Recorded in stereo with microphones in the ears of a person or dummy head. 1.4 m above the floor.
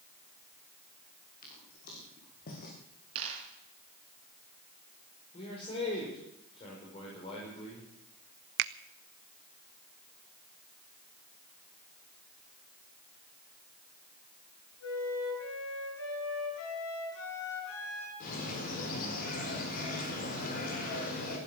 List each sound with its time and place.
1.4 s footsteps: 45° left (ahead or behind), 5.5 m; by 2.7 s 50° left (ahead or behind), 5 m
3.1 s a dropped coin: 35° right (ahead or behind), 4.5 m
5.3 s a man speaking: 30° left (ahead or behind), 5.5 m
8.6 s a finger snap: 60° right (ahead or behind), 0.6 m
14.8 s a flute: 85° left, 8 m
18.2 s a bird: 50° left (ahead or behind), 4.5 m